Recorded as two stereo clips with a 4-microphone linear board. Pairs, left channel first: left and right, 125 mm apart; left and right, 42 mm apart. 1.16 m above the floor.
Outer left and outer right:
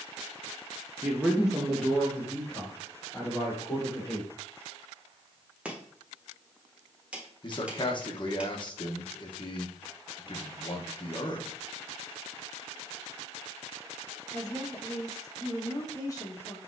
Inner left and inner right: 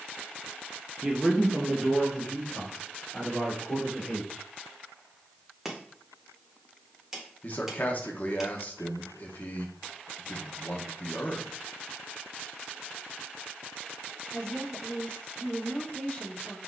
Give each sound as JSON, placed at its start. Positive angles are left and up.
{"t": 1.0, "sound": "a man speaking", "side_deg": -15, "distance_m": 0.8}
{"t": 5.7, "sound": "chopping", "side_deg": -10, "distance_m": 1.0}
{"t": 7.4, "sound": "a man speaking", "side_deg": 40, "distance_m": 0.9}
{"t": 14.3, "sound": "a woman speaking", "side_deg": 25, "distance_m": 1.3}